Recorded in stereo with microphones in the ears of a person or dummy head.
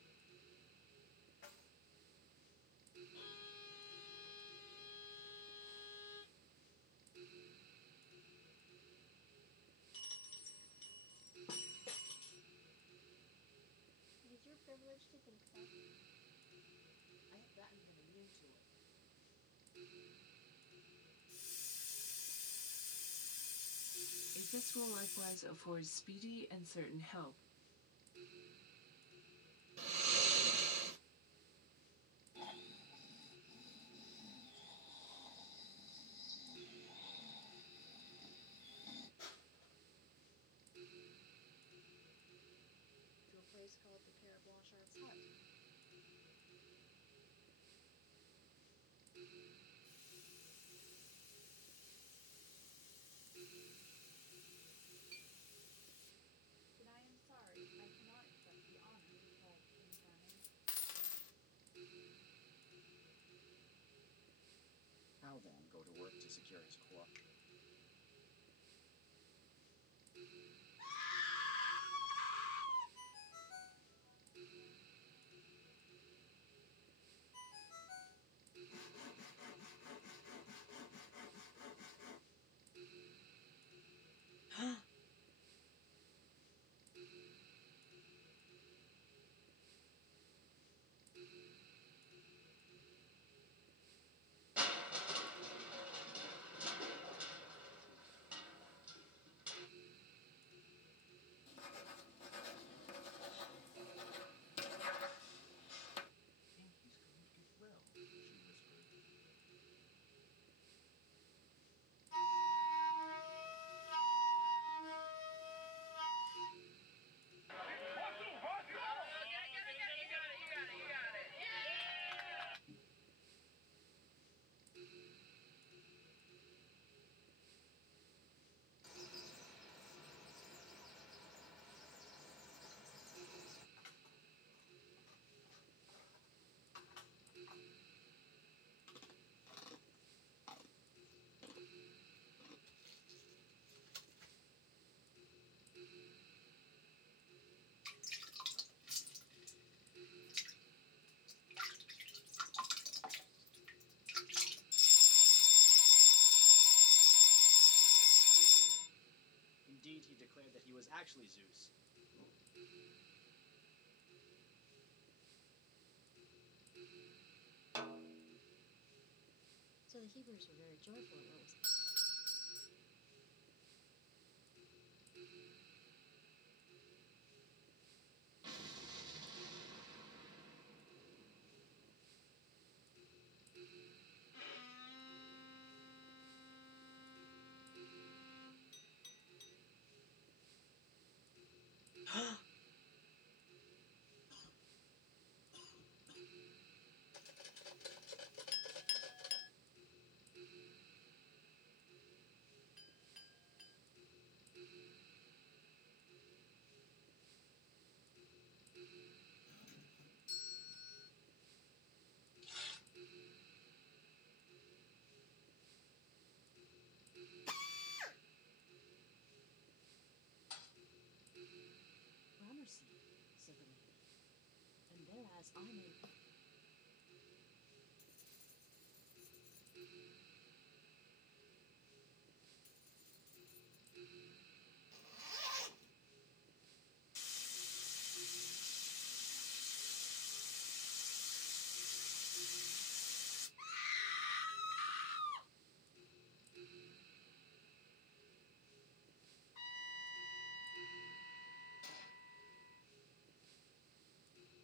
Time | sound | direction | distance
1.4 | keys jangling | 60° left (ahead or behind) | 0.7 m
3.1 | a violin | 50° left (ahead or behind) | 1.7 m
9.9 | a bell | 35° left (ahead or behind) | 0.8 m
14.2 | a woman speaking | 5° left (ahead or behind) | 0.5 m
17.3 | a woman speaking | 65° left (ahead or behind) | 1.2 m
21.3 | a hiss | 75° left (ahead or behind) | 1.1 m
24.4 | a woman speaking | 75° left (ahead or behind) | 1.2 m
29.8 | snoring | 35° right (ahead or behind) | 0.8 m
32.4 | snoring | 15° left (ahead or behind) | 1.0 m
39.2 | crushing | 65° left (ahead or behind) | 1.3 m
43.3 | a woman speaking | 75° left (ahead or behind) | 1.3 m
49.8 | a running tap | 65° left (ahead or behind) | 1.6 m
55.1 | a clink | 70° right (ahead or behind) | 0.5 m
56.8 | a woman speaking | 30° right (ahead or behind) | 0.8 m
59.9 | a dropped coin | 45° left (ahead or behind) | 0.9 m
65.2 | a man speaking | 35° left (ahead or behind) | 0.7 m
67.2 | a finger snap | 5° left (ahead or behind) | 0.7 m
70.8 | a scream | 50° left (ahead or behind) | 1.3 m
73.0 | a ringtone | 65° left (ahead or behind) | 1.0 m
78.7 | sawing | 60° left (ahead or behind) | 0.5 m
84.5 | a gasp | 70° left (ahead or behind) | 0.9 m
92.8 | a thud | 55° left (ahead or behind) | 0.9 m
94.6 | crushing | 10° right (ahead or behind) | 1.0 m
101.5 | writing | 35° left (ahead or behind) | 0.8 m
106.6 | a man speaking | 75° left (ahead or behind) | 1.5 m
112.1 | a flute | 50° left (ahead or behind) | 1.2 m
117.5 | a shout | 5° left (ahead or behind) | 0.8 m
122.7 | a cupboard door | 5° right (ahead or behind) | 0.6 m
128.8 | a bird | centre (ahead or behind) | 0.8 m
133.8 | scissors | 65° left (ahead or behind) | 1.2 m
138.9 | chewing | 20° left (ahead or behind) | 0.5 m
142.7 | sawing | 40° right (ahead or behind) | 0.8 m
147.8 | dripping | 5° right (ahead or behind) | 0.8 m
154.7 | a fire alarm | 50° left (ahead or behind) | 1.6 m
159.7 | a man speaking | centre (ahead or behind) | 0.6 m
162.1 | a whoosh | 65° left (ahead or behind) | 1.2 m
167.8 | a snare drum | 20° right (ahead or behind) | 0.6 m
169.9 | a woman speaking | 30° left (ahead or behind) | 0.7 m
171.6 | a doorbell | 5° right (ahead or behind) | 1.0 m
178.4 | an explosion | 15° right (ahead or behind) | 0.6 m
184.3 | a violin | 60° left (ahead or behind) | 0.9 m
188.7 | a clink | 55° left (ahead or behind) | 1.6 m
192.1 | a gasp | 15° left (ahead or behind) | 1.0 m
194.3 | a cough | 85° left | 1.0 m
197.1 | cutlery clinking | 80° left | 1.3 m
198.5 | a clink | 55° left (ahead or behind) | 0.5 m
202.8 | a clink | centre (ahead or behind) | 0.6 m
209.5 | a doorbell | 45° left (ahead or behind) | 1.9 m
212.4 | tearing paper | centre (ahead or behind) | 1.1 m
217.5 | a drill | 5° left (ahead or behind) | 1.1 m
220.5 | a thud | 45° left (ahead or behind) | 1.5 m
222.4 | a woman speaking | 35° left (ahead or behind) | 0.6 m
226.0 | a bird | 60° left (ahead or behind) | 0.7 m
228.0 | keys jangling | 65° left (ahead or behind) | 1.3 m
234.9 | a zipper | 15° right (ahead or behind) | 1.1 m
237.2 | frying | 20° left (ahead or behind) | 0.6 m
243.6 | a scream | 60° left (ahead or behind) | 1.5 m
249.6 | a trumpet | 55° left (ahead or behind) | 1.7 m
251.8 | a gunshot | 50° left (ahead or behind) | 1.4 m